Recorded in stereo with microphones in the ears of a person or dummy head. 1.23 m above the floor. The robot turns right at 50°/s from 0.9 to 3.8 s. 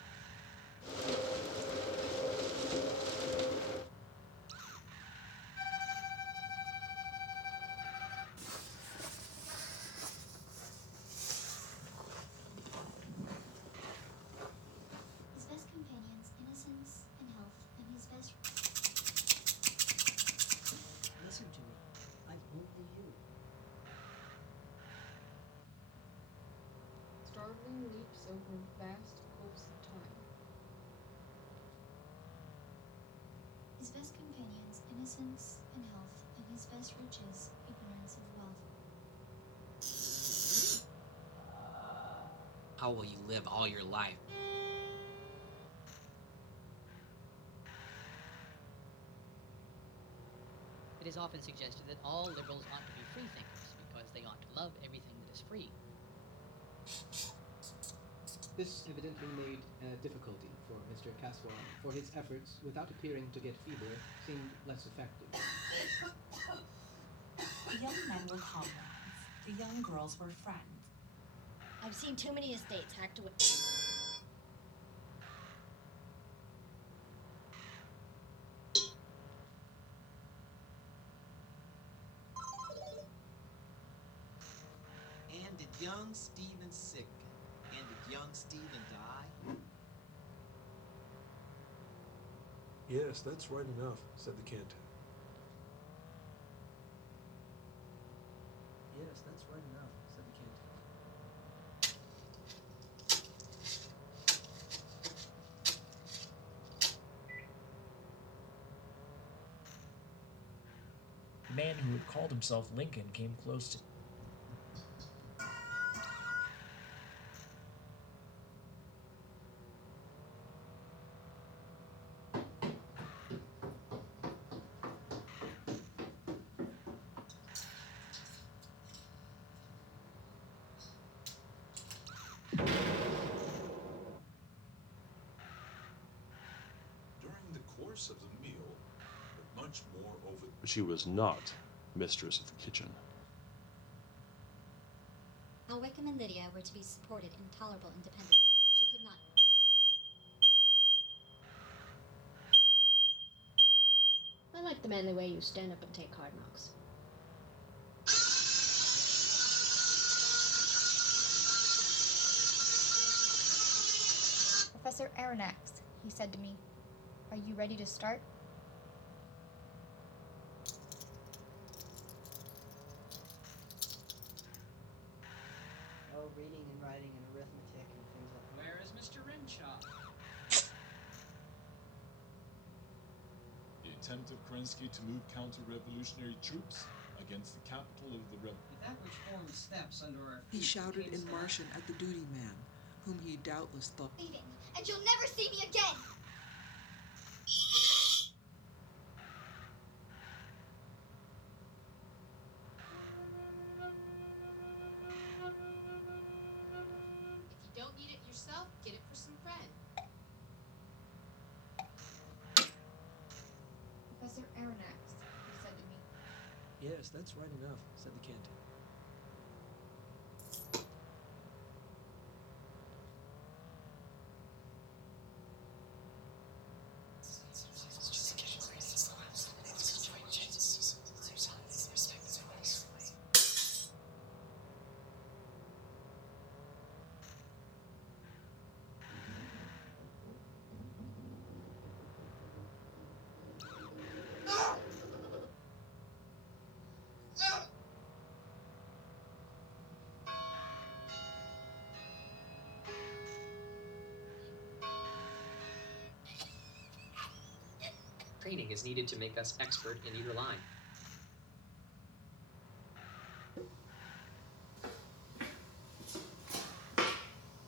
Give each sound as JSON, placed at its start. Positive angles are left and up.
{"t": 5.6, "sound": "a violin", "side_deg": 15, "distance_m": 0.7}
{"t": 8.4, "sound": "footsteps", "side_deg": -45, "distance_m": 1.7}
{"t": 15.3, "sound": "a woman speaking", "side_deg": -75, "distance_m": 8.0}
{"t": 18.4, "sound": "scissors", "side_deg": -65, "distance_m": 0.6}
{"t": 21.2, "sound": "a man speaking", "side_deg": -60, "distance_m": 5.5}
{"t": 27.2, "sound": "a woman speaking", "side_deg": -5, "distance_m": 1.8}
{"t": 33.8, "sound": "a woman speaking", "side_deg": -65, "distance_m": 7.5}
{"t": 39.8, "sound": "a zipper", "side_deg": -75, "distance_m": 1.5}
{"t": 41.4, "sound": "breathing", "side_deg": -70, "distance_m": 3.0}
{"t": 42.8, "sound": "a man speaking", "side_deg": -80, "distance_m": 1.1}
{"t": 44.3, "sound": "a violin", "side_deg": -75, "distance_m": 4.0}
{"t": 51.0, "sound": "a man speaking", "side_deg": -55, "distance_m": 0.7}
{"t": 56.9, "sound": "writing", "side_deg": -25, "distance_m": 1.1}
{"t": 58.6, "sound": "a man speaking", "side_deg": -45, "distance_m": 1.2}
{"t": 65.3, "sound": "a cough", "side_deg": -80, "distance_m": 5.5}
{"t": 67.7, "sound": "a woman speaking", "side_deg": -80, "distance_m": 5.5}
{"t": 71.8, "sound": "a woman speaking", "side_deg": -35, "distance_m": 1.3}
{"t": 73.4, "sound": "a chime", "side_deg": -65, "distance_m": 4.5}
{"t": 78.8, "sound": "a cowbell", "side_deg": 0, "distance_m": 0.6}
{"t": 82.4, "sound": "a ringtone", "side_deg": -70, "distance_m": 2.5}
{"t": 85.3, "sound": "a man speaking", "side_deg": -70, "distance_m": 2.0}
{"t": 89.4, "sound": "a whoosh", "side_deg": 45, "distance_m": 1.0}
{"t": 92.9, "sound": "a man speaking", "side_deg": -50, "distance_m": 1.4}
{"t": 98.9, "sound": "a man speaking", "side_deg": -60, "distance_m": 6.5}
{"t": 101.8, "sound": "breathing", "side_deg": -60, "distance_m": 3.0}
{"t": 107.3, "sound": "a microwave", "side_deg": -60, "distance_m": 3.0}
{"t": 111.5, "sound": "a man speaking", "side_deg": 45, "distance_m": 0.8}
{"t": 113.9, "sound": "tapping", "side_deg": -80, "distance_m": 3.0}
{"t": 115.4, "sound": "an alarm", "side_deg": -55, "distance_m": 3.5}
{"t": 122.3, "sound": "running footsteps", "side_deg": -50, "distance_m": 3.0}
{"t": 127.3, "sound": "chewing", "side_deg": -60, "distance_m": 8.0}
{"t": 132.5, "sound": "an explosion", "side_deg": -35, "distance_m": 1.1}
{"t": 137.2, "sound": "a man speaking", "side_deg": -85, "distance_m": 4.5}
{"t": 140.6, "sound": "a man speaking", "side_deg": 20, "distance_m": 0.5}
{"t": 145.7, "sound": "a woman speaking", "side_deg": -80, "distance_m": 2.0}
{"t": 148.3, "sound": "a fire alarm", "side_deg": -60, "distance_m": 6.0}
{"t": 154.5, "sound": "a woman speaking", "side_deg": -20, "distance_m": 1.2}
{"t": 158.1, "sound": "a scream", "side_deg": -80, "distance_m": 5.0}
{"t": 164.7, "sound": "a woman speaking", "side_deg": 10, "distance_m": 0.9}
{"t": 170.7, "sound": "keys jangling", "side_deg": 25, "distance_m": 0.6}
{"t": 176.1, "sound": "a man speaking", "side_deg": -85, "distance_m": 3.0}
{"t": 178.5, "sound": "a man speaking", "side_deg": -55, "distance_m": 4.0}
{"t": 180.5, "sound": "tearing paper", "side_deg": -40, "distance_m": 0.5}
{"t": 183.8, "sound": "a man speaking", "side_deg": 15, "distance_m": 1.3}
{"t": 188.7, "sound": "a man speaking", "side_deg": -65, "distance_m": 7.5}
{"t": 190.5, "sound": "a woman speaking", "side_deg": 50, "distance_m": 0.7}
{"t": 194.2, "sound": "a shout", "side_deg": -75, "distance_m": 4.5}
{"t": 197.5, "sound": "a hiss", "side_deg": -75, "distance_m": 3.5}
{"t": 202.9, "sound": "a flute", "side_deg": -75, "distance_m": 5.5}
{"t": 207.5, "sound": "a woman speaking", "side_deg": -75, "distance_m": 6.0}
{"t": 210.0, "sound": "a pop", "side_deg": 25, "distance_m": 0.5}
{"t": 212.6, "sound": "hammering", "side_deg": -70, "distance_m": 2.5}
{"t": 214.1, "sound": "a woman speaking", "side_deg": -60, "distance_m": 6.5}
{"t": 216.8, "sound": "a man speaking", "side_deg": -35, "distance_m": 0.7}
{"t": 220.4, "sound": "a dropped coin", "side_deg": -65, "distance_m": 3.0}
{"t": 227.2, "sound": "whispering", "side_deg": -75, "distance_m": 3.5}
{"t": 233.3, "sound": "breaking glass", "side_deg": -70, "distance_m": 4.0}
{"t": 239.1, "sound": "tapping", "side_deg": -75, "distance_m": 6.0}
{"t": 244.5, "sound": "a shout", "side_deg": -80, "distance_m": 3.0}
{"t": 249.5, "sound": "a bell", "side_deg": -70, "distance_m": 2.5}
{"t": 256.2, "sound": "a cough", "side_deg": -80, "distance_m": 2.0}
{"t": 258.4, "sound": "a man speaking", "side_deg": -20, "distance_m": 2.0}
{"t": 263.6, "sound": "footsteps", "side_deg": -65, "distance_m": 7.5}